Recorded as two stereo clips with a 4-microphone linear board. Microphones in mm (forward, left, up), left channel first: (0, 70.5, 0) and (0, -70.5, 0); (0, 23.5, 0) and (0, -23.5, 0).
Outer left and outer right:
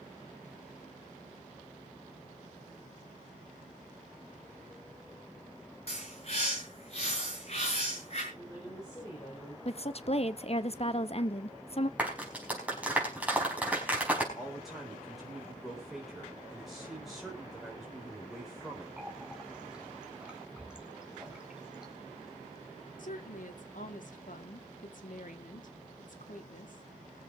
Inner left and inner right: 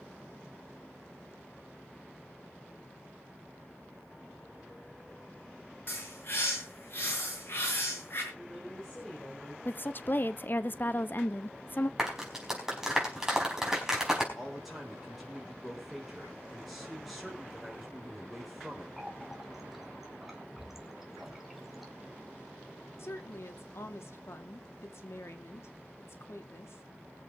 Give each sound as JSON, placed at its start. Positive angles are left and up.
{"t": 5.9, "sound": "a bird", "side_deg": 45, "distance_m": 6.0}
{"t": 8.3, "sound": "a woman speaking", "side_deg": 25, "distance_m": 4.0}
{"t": 9.7, "sound": "a woman speaking", "side_deg": 45, "distance_m": 0.8}
{"t": 12.0, "sound": "a clap", "side_deg": -10, "distance_m": 4.5}
{"t": 14.3, "sound": "a man speaking", "side_deg": 0, "distance_m": 4.0}
{"t": 19.0, "sound": "a running tap", "side_deg": -5, "distance_m": 2.0}
{"t": 23.0, "sound": "a woman speaking", "side_deg": 70, "distance_m": 1.8}